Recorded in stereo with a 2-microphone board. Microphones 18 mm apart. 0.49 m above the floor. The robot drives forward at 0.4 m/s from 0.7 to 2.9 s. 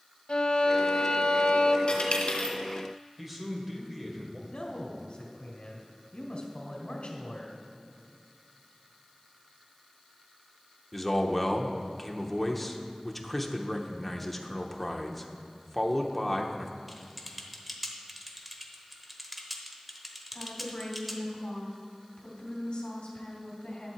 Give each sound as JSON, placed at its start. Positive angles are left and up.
{"t": 0.3, "sound": "a violin", "side_deg": 60, "distance_m": 0.8}
{"t": 1.9, "sound": "a dropped coin", "side_deg": 65, "distance_m": 2.0}
{"t": 3.2, "sound": "a man speaking", "side_deg": -15, "distance_m": 1.8}
{"t": 4.5, "sound": "a man speaking", "side_deg": 60, "distance_m": 1.9}
{"t": 10.9, "sound": "a man speaking", "side_deg": 5, "distance_m": 0.9}
{"t": 16.9, "sound": "typing on a keyboard", "side_deg": -5, "distance_m": 1.0}
{"t": 20.3, "sound": "a woman speaking", "side_deg": 65, "distance_m": 3.0}